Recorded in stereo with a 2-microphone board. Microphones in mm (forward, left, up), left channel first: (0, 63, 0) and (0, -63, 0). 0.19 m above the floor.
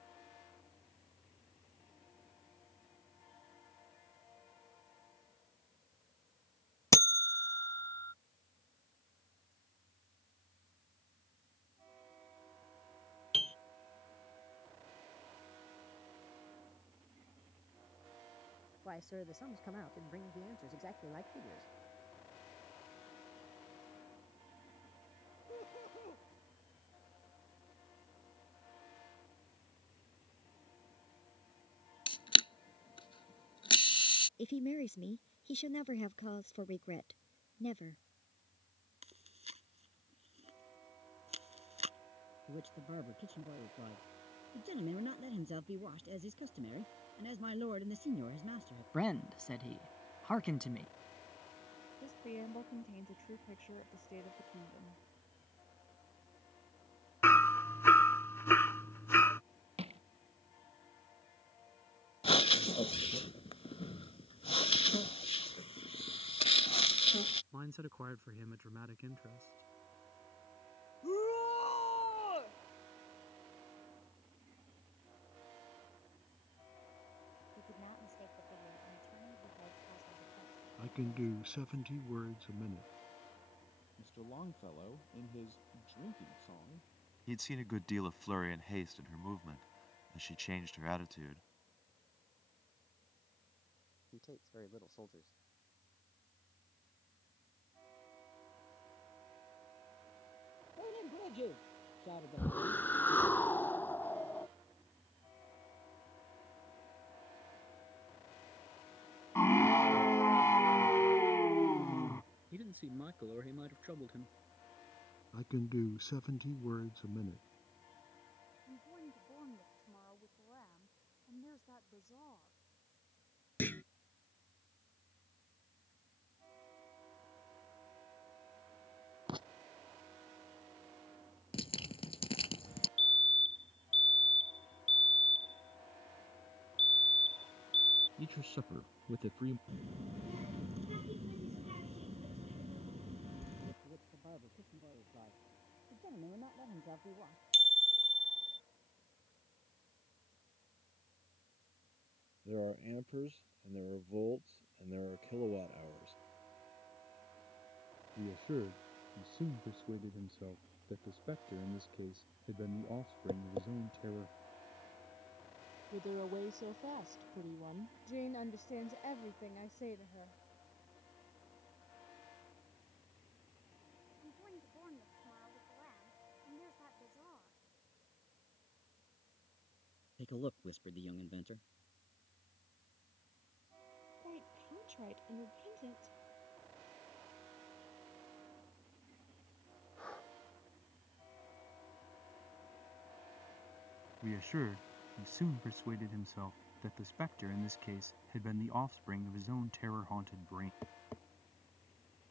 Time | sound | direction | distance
6.9 | a buzzer | 25° left (ahead or behind) | ?
13.3 | a piano | 55° right (ahead or behind) | ?
18.9 | a man speaking | 5° right (ahead or behind) | ?
25.5 | laughter | 75° left (ahead or behind) | ?
32.1 | a camera shutter | 45° left (ahead or behind) | ?
34.4 | a woman speaking | 60° left (ahead or behind) | ?
39.0 | chewing | 60° right (ahead or behind) | ?
42.5 | a man speaking | 55° right (ahead or behind) | ?
48.9 | a man speaking | 5° left (ahead or behind) | ?
52.0 | a woman speaking | 70° left (ahead or behind) | ?
57.2 | hammering | 20° left (ahead or behind) | ?
59.8 | crushing | 55° right (ahead or behind) | ?
62.2 | breathing | 50° left (ahead or behind) | ?
67.5 | a man speaking | 20° right (ahead or behind) | ?
71.0 | a shout | 55° left (ahead or behind) | ?
77.6 | a woman speaking | 60° left (ahead or behind) | ?
80.8 | a man speaking | 10° right (ahead or behind) | ?
84.0 | a man speaking | 65° left (ahead or behind) | ?
87.3 | a man speaking | centre (ahead or behind) | ?
94.1 | a man speaking | 25° left (ahead or behind) | ?
100.8 | a man speaking | 50° left (ahead or behind) | ?
102.4 | a whoosh | 15° left (ahead or behind) | ?
109.3 | a scream | 20° left (ahead or behind) | ?
112.5 | a man speaking | 15° right (ahead or behind) | ?
115.3 | a man speaking | 30° left (ahead or behind) | ?
118.7 | a woman speaking | 25° left (ahead or behind) | ?
123.6 | a clunk | 15° left (ahead or behind) | ?
129.3 | writing | 40° right (ahead or behind) | ?
131.5 | dripping | 50° left (ahead or behind) | ?
133.0 | a fire alarm | 65° left (ahead or behind) | ?
138.2 | a man speaking | 50° right (ahead or behind) | ?
139.7 | a child speaking | 60° right (ahead or behind) | ?
143.8 | a man speaking | 50° right (ahead or behind) | ?
147.5 | a bicycle bell | 55° right (ahead or behind) | ?
152.4 | a man speaking | 55° right (ahead or behind) | ?
158.2 | a man speaking | 40° right (ahead or behind) | ?
163.3 | tapping | 45° right (ahead or behind) | ?
165.9 | a woman speaking | 80° right | ?
168.1 | a woman speaking | 70° left (ahead or behind) | ?
174.2 | a woman speaking | centre (ahead or behind) | ?
180.2 | a man speaking | 60° left (ahead or behind) | ?
184.2 | a woman speaking | 75° right (ahead or behind) | ?
190.0 | breathing | 10° left (ahead or behind) | ?
194.2 | a man speaking | 20° right (ahead or behind) | ?
200.8 | tapping | 15° left (ahead or behind) | ?